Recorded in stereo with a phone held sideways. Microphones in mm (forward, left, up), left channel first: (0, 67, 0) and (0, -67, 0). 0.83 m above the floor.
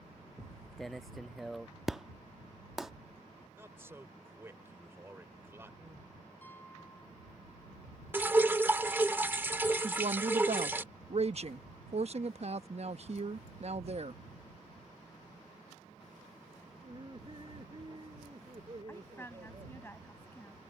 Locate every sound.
0.4 s footsteps: 5° left (ahead or behind); by 1.7 s centre (ahead or behind)
1.9 s an explosion: 5° right (ahead or behind)
3.5 s a man speaking: 20° right (ahead or behind)
6.4 s a piano: 15° left (ahead or behind)
8.1 s dripping: 15° right (ahead or behind)
9.8 s a woman speaking: 55° right (ahead or behind)
16.8 s laughter: 35° right (ahead or behind)
18.9 s a woman speaking: 15° left (ahead or behind)